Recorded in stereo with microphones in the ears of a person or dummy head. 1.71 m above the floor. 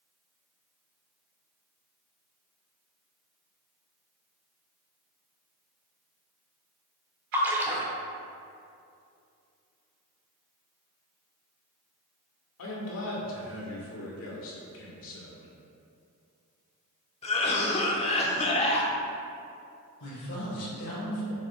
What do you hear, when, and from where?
7.3 s a splash: 10° right (ahead or behind), 1.0 m
12.6 s a man speaking: 70° left (ahead or behind), 1.7 m
17.2 s a cough: 30° left (ahead or behind), 1.0 m
20.0 s a man speaking: 60° left (ahead or behind), 1.7 m